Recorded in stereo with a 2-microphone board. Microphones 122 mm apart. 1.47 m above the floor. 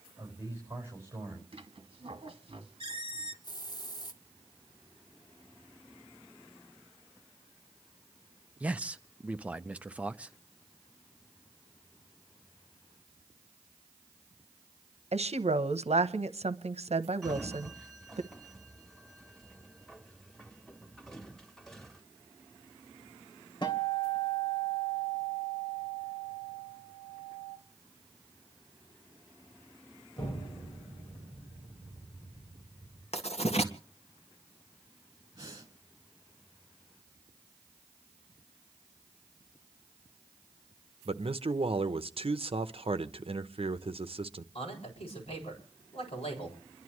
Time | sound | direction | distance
0.2 | a man speaking | 20° right (ahead or behind) | 5.5 m
1.5 | a squeak | 50° right (ahead or behind) | 1.9 m
3.4 | a hiss | 35° left (ahead or behind) | 1.6 m
8.6 | a man speaking | 10° right (ahead or behind) | 0.7 m
15.1 | a woman speaking | 65° right (ahead or behind) | 0.9 m
17.2 | a sliding door | 5° left (ahead or behind) | 1.4 m
23.6 | a guitar | 40° left (ahead or behind) | 2.5 m
30.2 | an explosion | 35° left (ahead or behind) | 5 m
33.1 | writing | 65° left (ahead or behind) | 1.9 m
35.3 | breathing | 30° right (ahead or behind) | 4 m
41.0 | a man speaking | 55° right (ahead or behind) | 1.0 m
44.5 | a man speaking | 55° left (ahead or behind) | 7.5 m